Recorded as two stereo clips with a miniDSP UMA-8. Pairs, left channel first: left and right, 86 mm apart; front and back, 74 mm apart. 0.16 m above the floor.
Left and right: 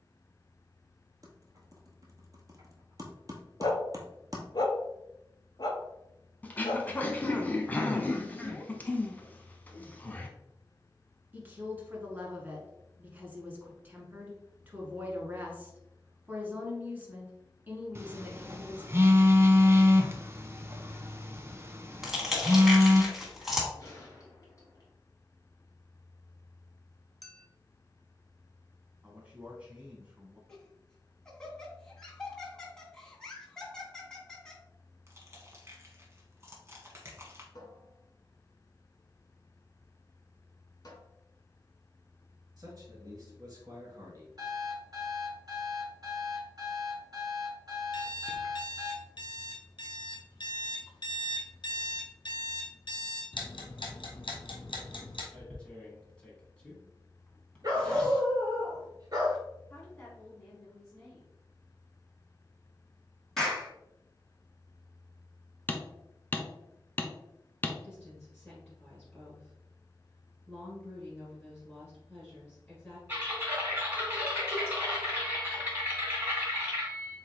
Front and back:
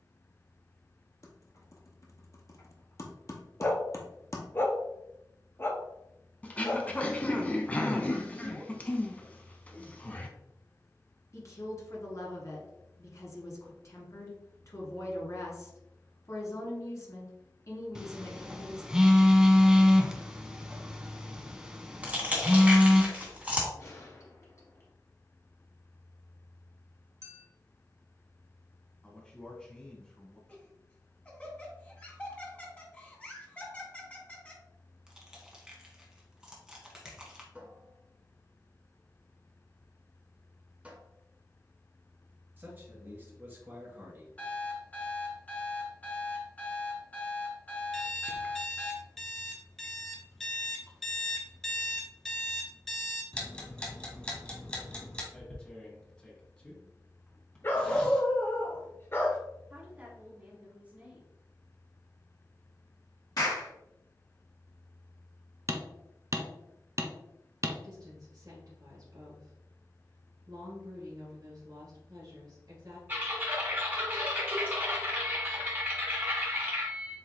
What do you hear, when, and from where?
1.2 s typing on a keyboard: 45° right, 1.0 m
3.6 s a dog barking: 55° left, 0.6 m
6.4 s throat clearing: 45° left, 0.7 m
11.3 s a woman speaking: 30° right, 1.5 m
17.9 s a phone buzzing: 110° right, 0.5 m
22.0 s crushing: 170° right, 1.5 m
23.8 s a gunshot: 40° left, 1.2 m
27.2 s a clink: 175° left, 0.9 m
29.0 s a man speaking: 60° right, 1.1 m
30.5 s laughter: 25° left, 1.5 m
35.1 s crushing: 105° right, 1.2 m
37.5 s a cupboard door: 115° left, 1.1 m
42.6 s a man speaking: 120° right, 2 m
44.4 s an alarm clock: 65° right, 1.3 m
47.9 s an alarm clock: 85° left, 0.8 m
53.3 s ticking: 75° left, 1.2 m
55.3 s tearing paper: 45° left, 1.3 m
57.6 s a dog barking: 55° right, 1.3 m
59.7 s a woman speaking: 145° left, 1.4 m
63.4 s a clap: 5° left, 2.5 m
65.7 s hammering: 150° left, 0.6 m
67.8 s a woman speaking: straight behind, 2 m
73.1 s typing on a keyboard: 140° right, 2 m